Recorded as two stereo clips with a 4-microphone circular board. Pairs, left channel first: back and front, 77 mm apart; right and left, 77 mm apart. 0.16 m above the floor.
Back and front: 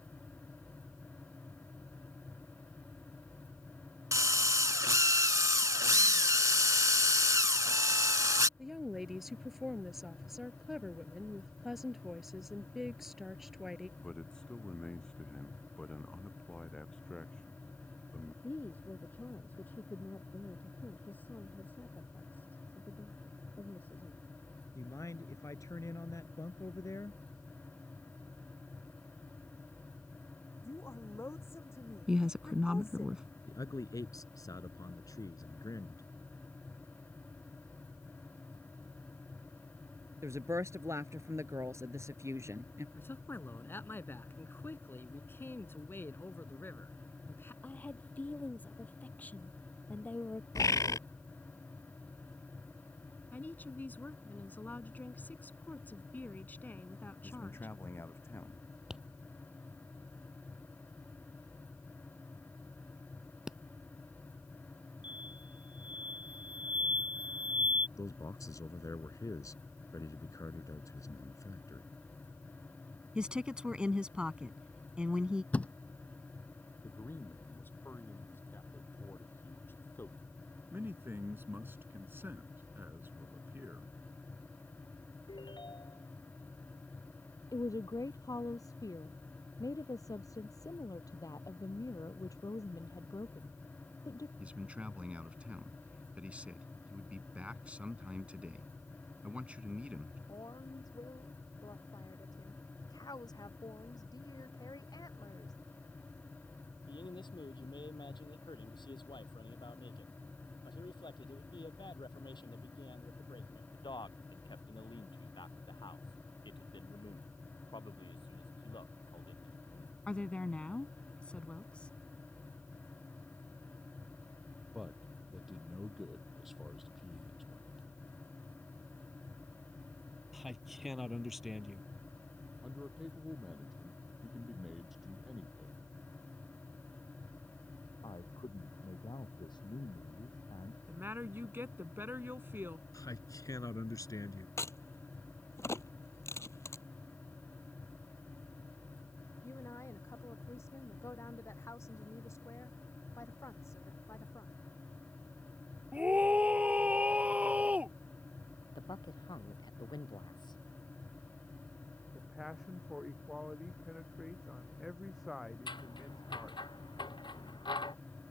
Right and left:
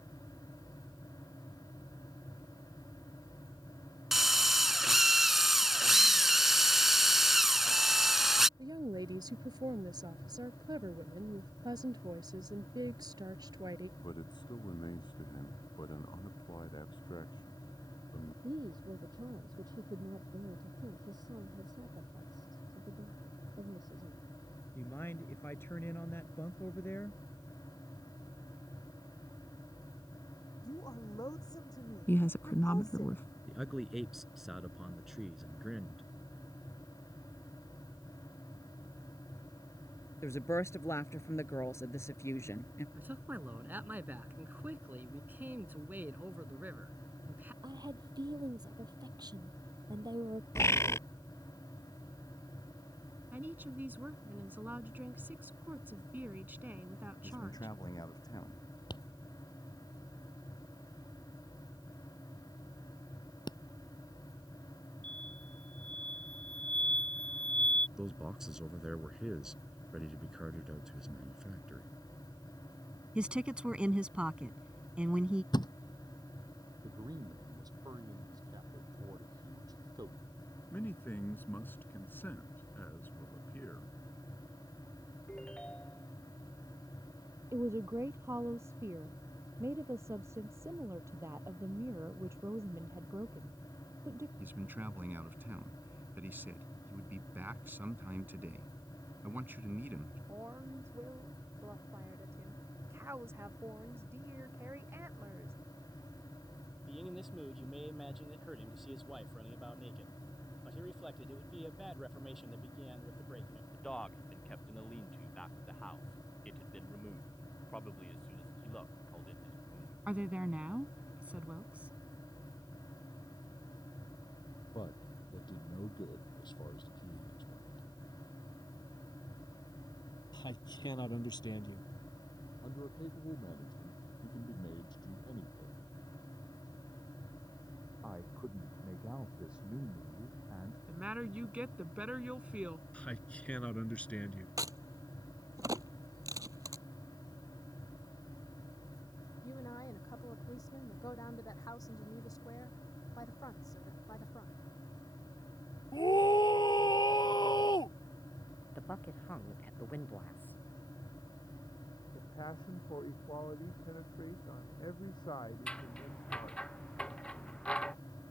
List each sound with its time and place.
4.1 s a drill: 5° left
8.6 s a woman speaking: 85° left
14.0 s a man speaking: 100° right
18.4 s a woman speaking: 115° left
24.8 s a man speaking: 140° right
30.6 s a woman speaking: 120° right
32.1 s a woman speaking: 70° right
33.5 s a man speaking: 175° left
40.2 s a woman speaking: 45° right
43.0 s a man speaking: 140° left
47.6 s a woman speaking: 110° left
50.5 s a bird: 140° right
53.3 s a woman speaking: 130° left
57.2 s a man speaking: 120° right
58.9 s tapping: 80° right
65.0 s an explosion: 165° right
68.0 s a man speaking: 170° left
73.2 s a woman speaking: 50° left
75.5 s a thud: 105° right
76.8 s a man speaking: 120° left
80.7 s a man speaking: 45° right
85.3 s a ringtone: 165° right
87.5 s a woman speaking: 140° left
94.4 s a man speaking: 60° left
100.3 s a woman speaking: 145° left
106.9 s a man speaking: 175° left
113.7 s a man speaking: 170° right
120.1 s a woman speaking: 130° left
124.7 s a man speaking: 85° right
130.3 s a man speaking: 85° right
132.6 s a man speaking: 85° right
138.0 s a man speaking: 165° left
140.9 s a woman speaking: 30° left
142.9 s a man speaking: 160° right
144.6 s a crack: 130° left
149.4 s a woman speaking: 125° right
155.9 s a scream: 70° right
158.7 s a man speaking: 155° right
162.2 s a man speaking: 85° right
165.7 s scissors: 165° right